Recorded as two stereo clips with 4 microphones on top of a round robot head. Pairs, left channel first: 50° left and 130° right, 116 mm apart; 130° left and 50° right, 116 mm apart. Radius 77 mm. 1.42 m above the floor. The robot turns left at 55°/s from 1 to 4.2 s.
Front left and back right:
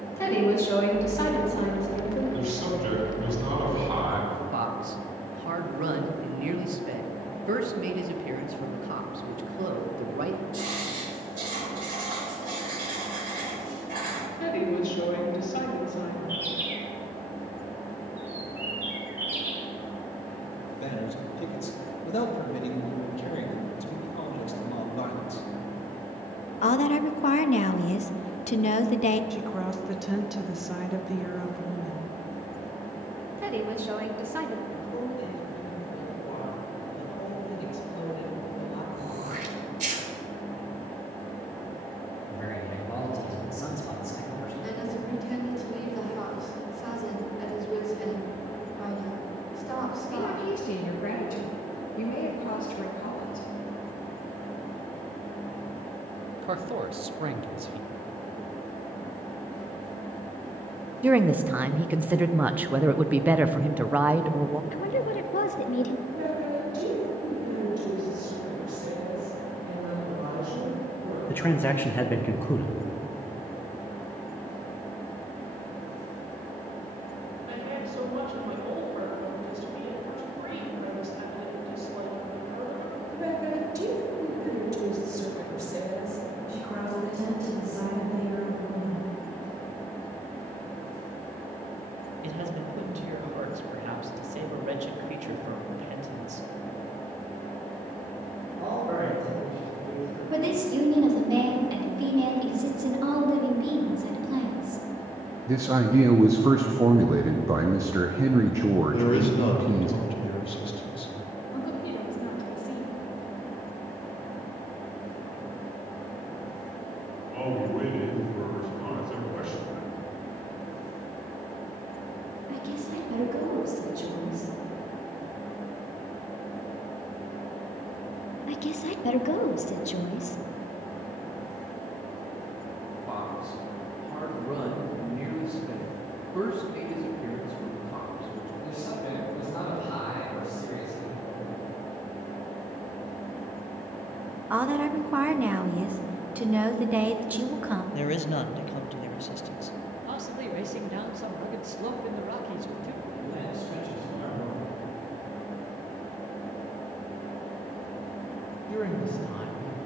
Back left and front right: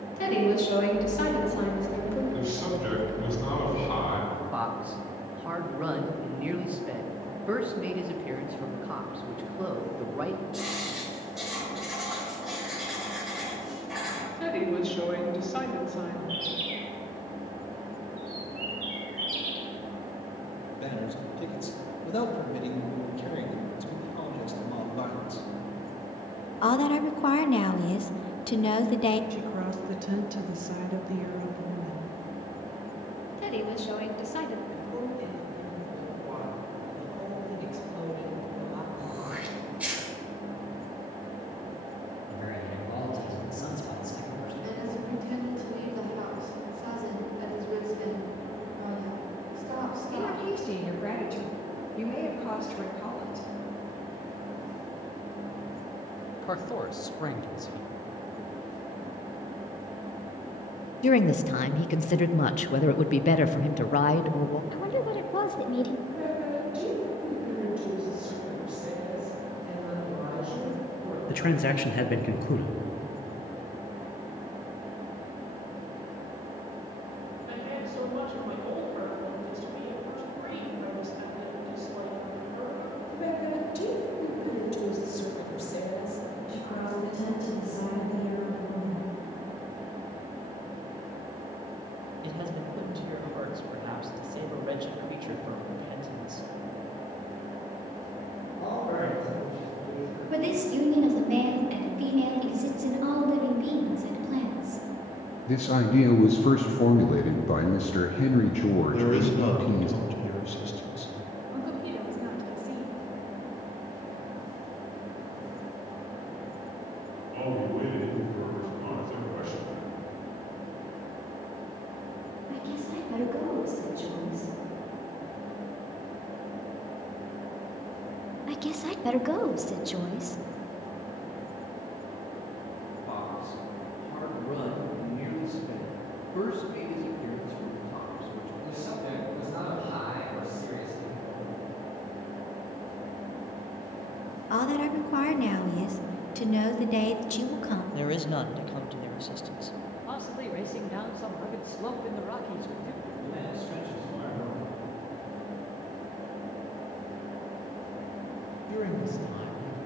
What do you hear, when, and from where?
0.2 s a woman speaking: 120° left, 3.5 m; by 2.2 s 50° left, 3.5 m
2.3 s a man speaking: 95° right, 6 m; by 4.2 s 160° left, 6 m
4.3 s a man speaking: 130° right, 1.3 m
10.5 s writing: 140° right, 5.5 m
14.4 s a woman speaking: 40° left, 3.5 m
16.3 s a bird: 55° right, 3 m
20.7 s a man speaking: 85° left, 1.8 m
26.6 s a woman speaking: 80° left, 0.6 m
29.3 s a woman speaking: 40° right, 1.2 m
33.4 s a woman speaking: 160° left, 0.9 m
34.7 s a woman speaking: 15° left, 6 m
39.0 s throat clearing: 130° right, 1.4 m
42.3 s a man speaking: 130° left, 3 m
44.6 s a woman speaking: 40° right, 5 m
50.1 s a woman speaking: 50° left, 1.4 m
56.4 s a man speaking: 170° right, 0.7 m
61.0 s a woman speaking: 155° left, 0.7 m
64.7 s a woman speaking: 75° left, 0.7 m
66.1 s a woman speaking: 130° right, 4 m
71.3 s a man speaking: 125° left, 0.9 m
77.5 s a woman speaking: 90° right, 5 m
83.1 s a woman speaking: 170° left, 5 m
86.5 s a woman speaking: 165° left, 5 m
92.2 s a man speaking: 105° right, 1.7 m
98.6 s a man speaking: straight behind, 4.5 m
100.3 s a woman speaking: 75° right, 3 m
105.5 s a man speaking: 165° left, 0.6 m
108.9 s a man speaking: 95° left, 2.0 m
111.5 s a woman speaking: straight ahead, 3.5 m
117.3 s a man speaking: 45° right, 5 m
122.5 s a woman speaking: 125° right, 2.5 m
128.5 s a woman speaking: 35° left, 1.0 m
132.8 s a man speaking: 155° left, 1.8 m
138.6 s a man speaking: 10° right, 3.5 m
144.5 s a woman speaking: 155° left, 0.9 m
147.9 s a man speaking: 80° left, 0.6 m
150.1 s a man speaking: 155° right, 1.2 m
153.2 s a man speaking: 125° right, 3 m
158.7 s a woman speaking: 130° left, 2 m